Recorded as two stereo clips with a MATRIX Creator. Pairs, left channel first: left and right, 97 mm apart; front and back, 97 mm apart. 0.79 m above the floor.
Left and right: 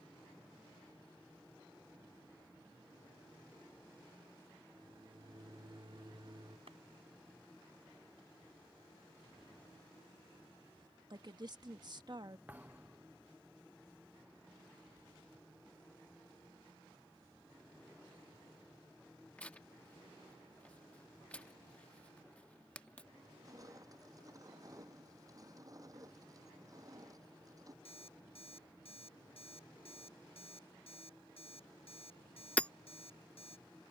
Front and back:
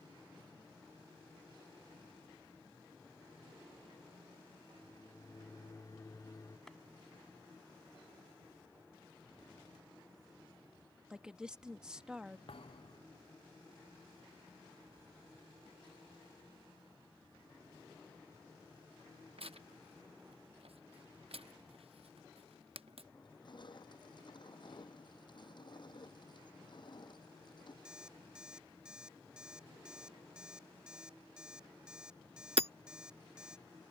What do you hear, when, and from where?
4.8 s a microwave: 50° right
6.7 s a clap: 85° right
11.1 s a woman speaking: 100° right
12.5 s a thud: 20° right
19.4 s tearing paper: 165° left
23.1 s crushing: 40° right
27.9 s an alarm clock: 100° left
32.6 s hammering: 165° left